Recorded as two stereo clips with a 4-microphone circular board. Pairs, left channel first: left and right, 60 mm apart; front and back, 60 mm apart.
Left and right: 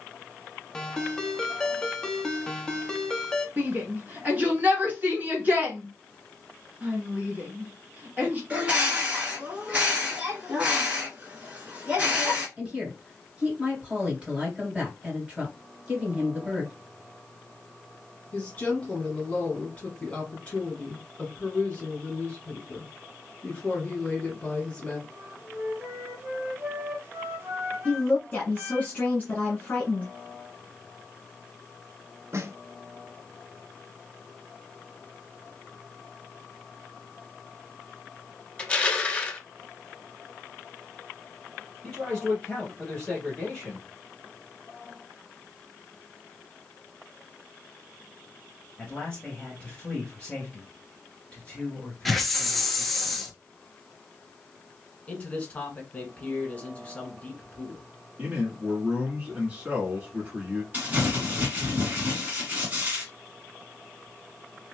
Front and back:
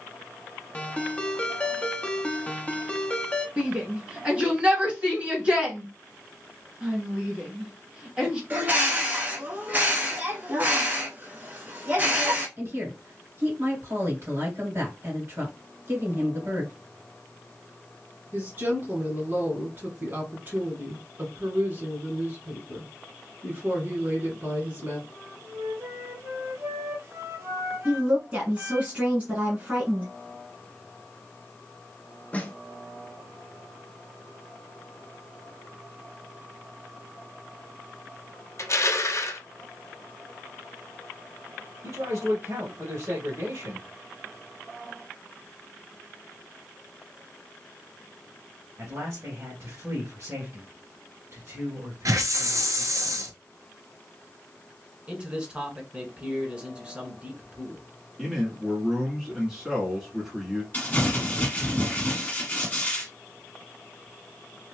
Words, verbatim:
Leaving, and you'll never see me again. I'm leaving, and... And here, keep my Polly till I come back, added Trump, giving him the bird. His gentleman alone took the opportunity of perusing the newspaper before he laid it by his mat. He looked at me so strange that I am frightened. He tries to account for their segregation. At last they had to flee for safety to two or three. Into this topic they peered as into some deep pool. In it were rooms and cells which were used.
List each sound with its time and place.
0.7 s a ringtone: 25° left, 0.6 m
3.6 s a shout: 125° right, 1.9 m
8.5 s a bird: 145° right, 1.3 m
12.6 s a woman speaking: 165° right, 2.5 m
18.3 s a woman speaking: 150° left, 2 m
25.1 s a flute: 140° right, 1.0 m
27.9 s a woman speaking: 130° left, 1.7 m
32.3 s a snare drum: 60° right, 0.5 m
38.6 s crushing: 20° left, 0.6 m
41.8 s a man speaking: 165° left, 1.6 m
48.8 s a man speaking: 155° left, 1.7 m
52.0 s a hiss: 175° left, 0.7 m
55.1 s a man speaking: 130° left, 1.2 m
58.2 s a man speaking: 110° right, 1.4 m
60.7 s crumpling: 50° right, 1.6 m